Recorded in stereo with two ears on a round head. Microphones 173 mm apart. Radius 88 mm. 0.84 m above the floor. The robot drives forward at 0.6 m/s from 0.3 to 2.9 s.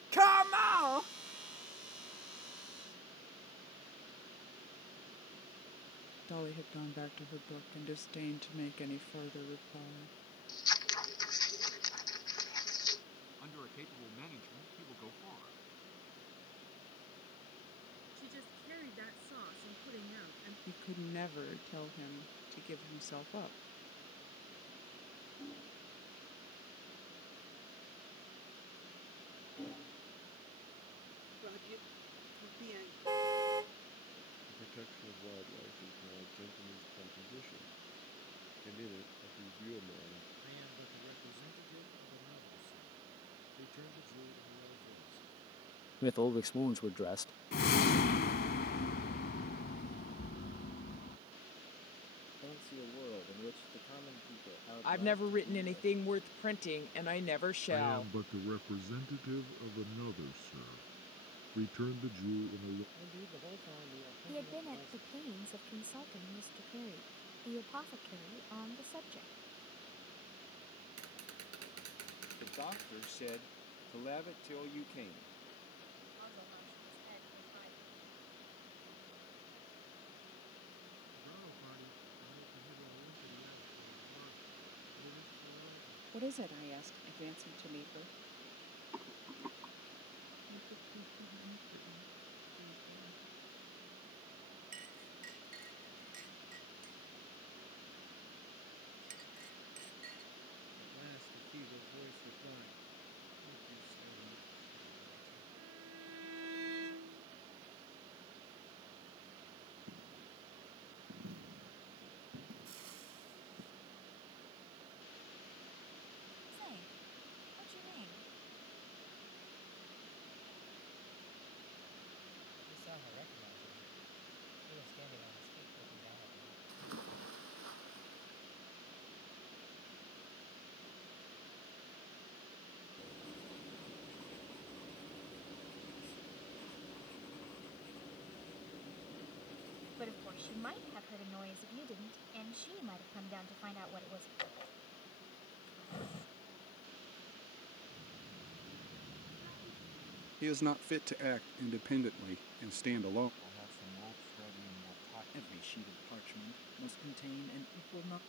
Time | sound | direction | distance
0.1 | a shout | 15° right (ahead or behind) | ?
6.3 | a woman speaking | 35° left (ahead or behind) | ?
10.5 | scissors | 20° left (ahead or behind) | ?
13.4 | a man speaking | 5° left (ahead or behind) | ?
18.2 | a woman speaking | 55° right (ahead or behind) | ?
20.7 | a woman speaking | 40° left (ahead or behind) | ?
25.4 | hammering | 5° left (ahead or behind) | ?
31.4 | a man speaking | 45° right (ahead or behind) | ?
33.0 | a car horn | 20° right (ahead or behind) | ?
34.5 | a man speaking | 5° left (ahead or behind) | ?
40.4 | a man speaking | 70° right (ahead or behind) | ?
46.0 | a man speaking | 20° left (ahead or behind) | ?
47.5 | a whoosh | 50° left (ahead or behind) | ?
52.4 | a man speaking | 25° left (ahead or behind) | ?
54.8 | a woman speaking | 40° left (ahead or behind) | ?
57.7 | a man speaking | 80° right | ?
63.0 | a man speaking | 15° right (ahead or behind) | ?
64.3 | a woman speaking | 5° right (ahead or behind) | ?
71.0 | tapping | 80° right | ?
72.4 | a man speaking | 35° left (ahead or behind) | ?
76.2 | a woman speaking | 50° right (ahead or behind) | ?
81.2 | a man speaking | 85° right | ?
86.1 | a woman speaking | 35° right (ahead or behind) | ?
88.9 | a rattle | 15° right (ahead or behind) | ?
90.5 | a woman speaking | 90° right | ?
94.7 | a clink | 45° right (ahead or behind) | ?
100.8 | a man speaking | 70° right (ahead or behind) | ?
105.6 | a violin | 85° right | ?
109.9 | a dropped coin | 70° right (ahead or behind) | ?
112.7 | frying | 85° right | ?
116.5 | a woman speaking | 30° right (ahead or behind) | ?
122.7 | a man speaking | 30° right (ahead or behind) | ?
126.7 | a splash | 70° right (ahead or behind) | ?
133.0 | writing | 10° left (ahead or behind) | ?
140.0 | a woman speaking | 5° right (ahead or behind) | ?
144.4 | a drawer | 25° left (ahead or behind) | ?
147.9 | a child speaking | 35° right (ahead or behind) | ?
150.4 | a man speaking | 50° right (ahead or behind) | ?
153.4 | a man speaking | 15° right (ahead or behind) | ?
155.3 | a man speaking | 40° left (ahead or behind) | ?